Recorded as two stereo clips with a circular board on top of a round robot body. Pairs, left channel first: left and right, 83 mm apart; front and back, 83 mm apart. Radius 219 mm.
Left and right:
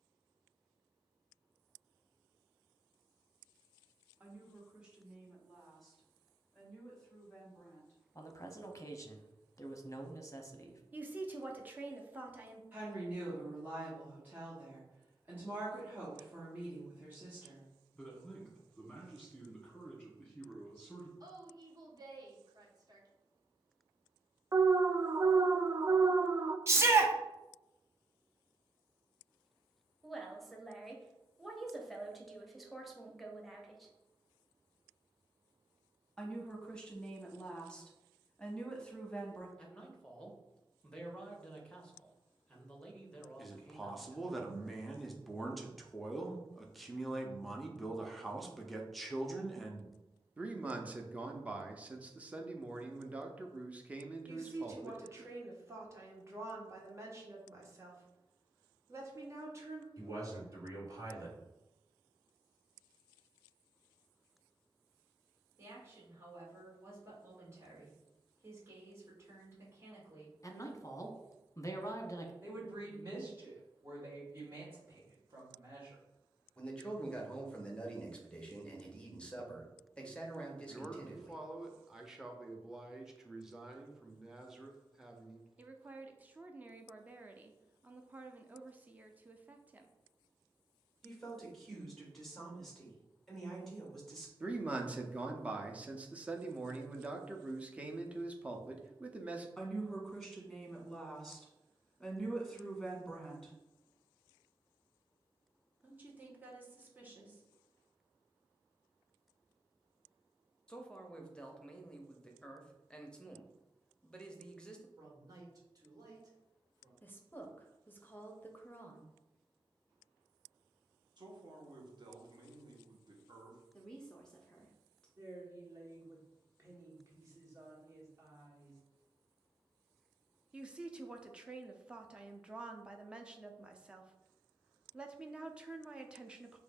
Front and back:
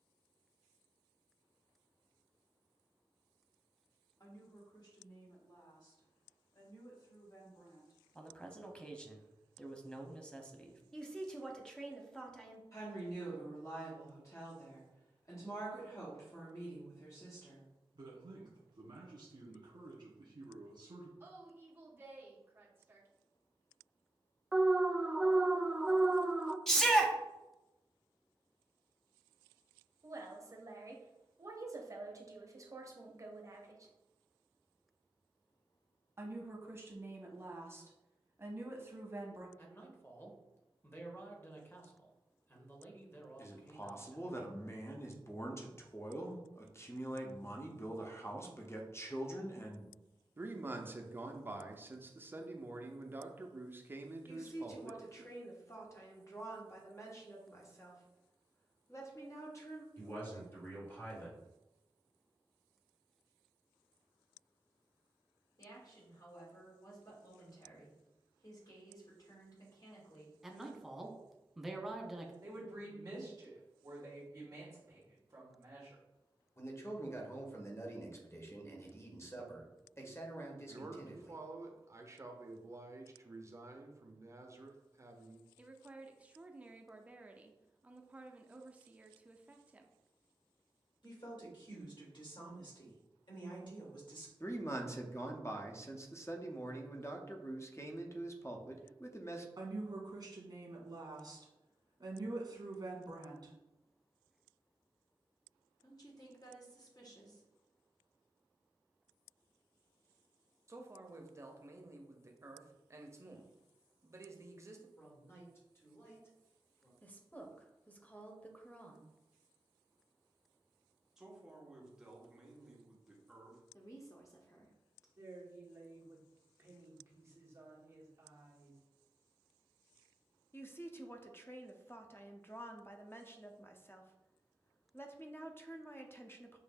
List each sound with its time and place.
4.2 s a woman speaking: 25° right, 2.0 m; by 8.0 s 15° left, 3.5 m
8.2 s a man speaking: 70° left, 1.0 m
10.9 s a woman speaking: 65° right, 1.1 m
12.7 s a woman speaking: 30° right, 1.7 m
17.9 s a man speaking: 175° left, 1.4 m
21.2 s a woman speaking: 120° right, 1.6 m
24.5 s an alarm: 95° right, 0.6 m
26.7 s a shout: 80° right, 1.1 m
30.0 s a woman speaking: straight behind, 1.2 m
36.2 s a woman speaking: 160° left, 1.3 m
39.6 s a man speaking: 25° left, 1.4 m
43.4 s a man speaking: straight ahead, 1.0 m
50.4 s a man speaking: 145° right, 0.9 m
54.3 s a woman speaking: 45° right, 1.5 m
60.0 s a man speaking: 55° right, 2 m
65.6 s a woman speaking: 30° right, 2.5 m
70.4 s a man speaking: 95° left, 1.0 m
72.4 s a woman speaking: 130° right, 1.8 m
76.6 s a man speaking: 25° left, 1.3 m
80.7 s a man speaking: 170° right, 1.0 m
85.6 s a woman speaking: 130° right, 0.8 m
91.0 s a woman speaking: 5° left, 2.5 m
94.4 s a man speaking: 25° right, 0.9 m
99.6 s a woman speaking: straight behind, 1.7 m
105.8 s a woman speaking: 25° right, 1.7 m
110.7 s a man speaking: 160° left, 0.9 m
115.0 s a man speaking: 55° right, 2 m
117.0 s a woman speaking: 50° left, 1.0 m
121.2 s a man speaking: 95° right, 1.5 m
123.7 s a woman speaking: 15° left, 1.0 m
125.2 s a woman speaking: 130° right, 1.9 m
130.5 s a woman speaking: 25° right, 0.9 m